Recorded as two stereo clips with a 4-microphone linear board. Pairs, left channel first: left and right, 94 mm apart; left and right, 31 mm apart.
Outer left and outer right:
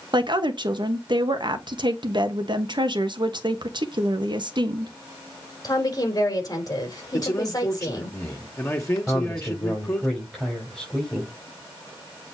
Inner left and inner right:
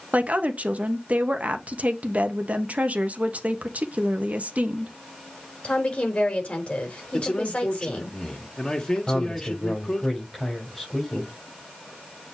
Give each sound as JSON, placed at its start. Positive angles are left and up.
{"t": 0.1, "sound": "a woman speaking", "side_deg": -55, "distance_m": 1.3}
{"t": 5.6, "sound": "a woman speaking", "side_deg": 40, "distance_m": 4.0}
{"t": 7.1, "sound": "a man speaking", "side_deg": 30, "distance_m": 1.6}
{"t": 9.1, "sound": "a man speaking", "side_deg": 0, "distance_m": 5.0}